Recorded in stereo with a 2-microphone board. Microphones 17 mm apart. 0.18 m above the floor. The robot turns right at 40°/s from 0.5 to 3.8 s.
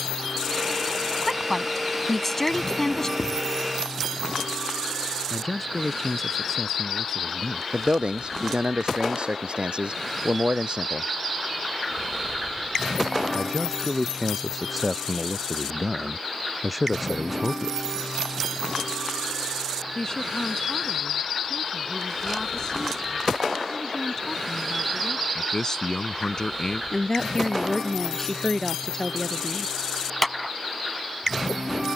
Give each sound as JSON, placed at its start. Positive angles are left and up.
{"t": 1.2, "sound": "a woman speaking", "side_deg": 0}
{"t": 3.2, "sound": "writing", "side_deg": -5}
{"t": 5.3, "sound": "a man speaking", "side_deg": 15}
{"t": 7.7, "sound": "a man speaking", "side_deg": -65}
{"t": 13.3, "sound": "a man speaking", "side_deg": 0}
{"t": 19.9, "sound": "a woman speaking", "side_deg": 30}
{"t": 25.4, "sound": "a man speaking", "side_deg": 35}
{"t": 26.9, "sound": "a woman speaking", "side_deg": 25}
{"t": 30.2, "sound": "a clap", "side_deg": 0}